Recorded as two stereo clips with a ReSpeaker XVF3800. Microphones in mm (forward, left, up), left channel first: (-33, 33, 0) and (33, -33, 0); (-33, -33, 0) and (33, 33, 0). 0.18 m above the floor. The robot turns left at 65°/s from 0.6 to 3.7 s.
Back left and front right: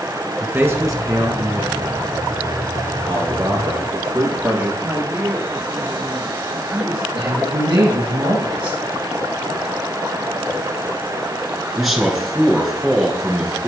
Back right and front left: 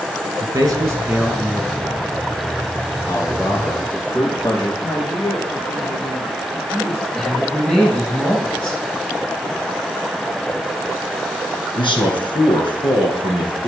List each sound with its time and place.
0.4 s a man speaking: 15° left, 2.0 m; by 2.0 s 75° right, 2.0 m
3.1 s a man speaking: 65° right, 5 m; by 4.7 s 105° right, 5 m
4.8 s a woman speaking: 90° right, 3 m
7.1 s a man speaking: 55° right, 6 m
11.8 s a man speaking: 135° right, 2.5 m